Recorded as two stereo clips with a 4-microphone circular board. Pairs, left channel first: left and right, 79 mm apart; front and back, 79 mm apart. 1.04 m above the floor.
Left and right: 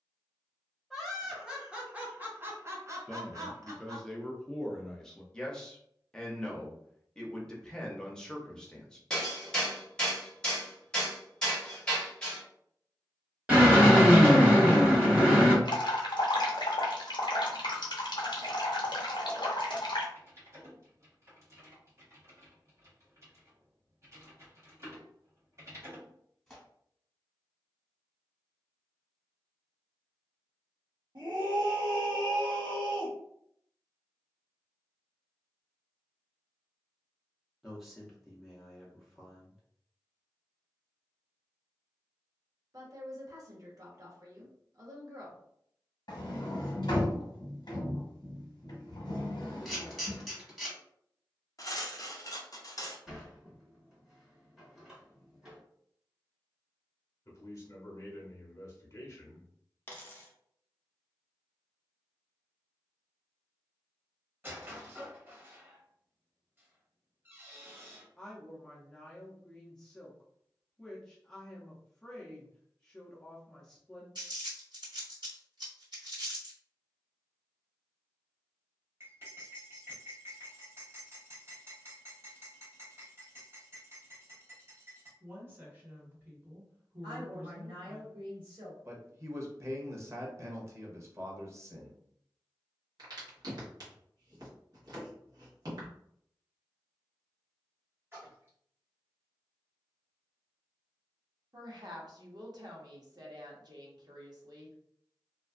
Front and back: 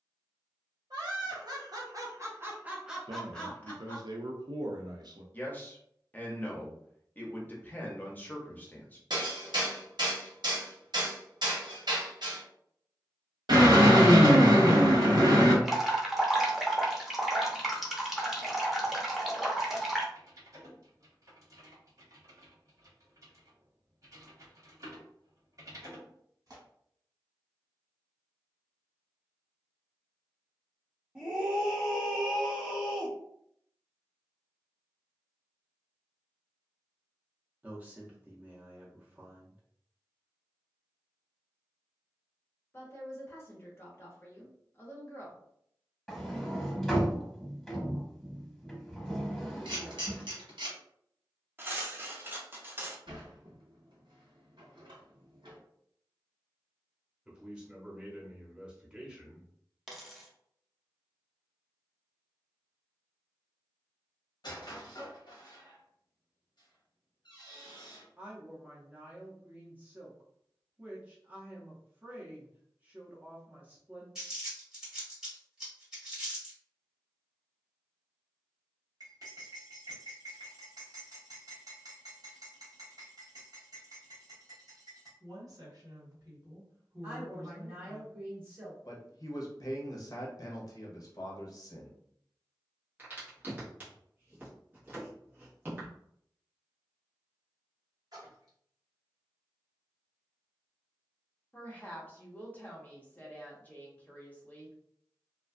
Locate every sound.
0.9 s laughter: 175° right, 1.1 m; by 4.0 s 50° right, 0.9 m
3.1 s a man speaking: 175° left, 0.6 m
5.3 s a man speaking: 25° left, 0.6 m
9.1 s hammering: 170° left, 0.9 m
13.5 s a drill: 160° right, 1.4 m
15.6 s dripping: 95° left, 0.6 m
20.1 s typing on a keyboard: 140° right, 1.1 m
26.5 s tearing paper: 175° left, 1.3 m
31.1 s a scream: 100° right, 1.0 m
37.6 s a man speaking: 175° right, 0.7 m
42.7 s a woman speaking: 50° right, 0.9 m
46.1 s a sliding door: 90° left, 0.9 m
49.6 s a camera shutter: straight behind, 1.3 m
51.6 s cutlery clinking: 120° left, 0.6 m
53.1 s a sliding door: 170° right, 1.6 m
57.2 s a man speaking: 105° left, 0.8 m
59.9 s a dropped coin: 100° left, 0.6 m
64.4 s a squeak: 25° right, 0.7 m
68.2 s a woman speaking: 155° left, 0.6 m
74.2 s crumpling: 100° right, 1.5 m
79.0 s cutlery clinking: 145° right, 1.4 m
85.2 s a woman speaking: 145° right, 1.6 m
87.0 s a woman speaking: 110° right, 1.5 m
88.8 s a man speaking: 35° right, 0.7 m
93.0 s a crack: 115° right, 1.1 m
98.1 s a splash: 145° right, 1.3 m
101.5 s a woman speaking: 65° right, 0.9 m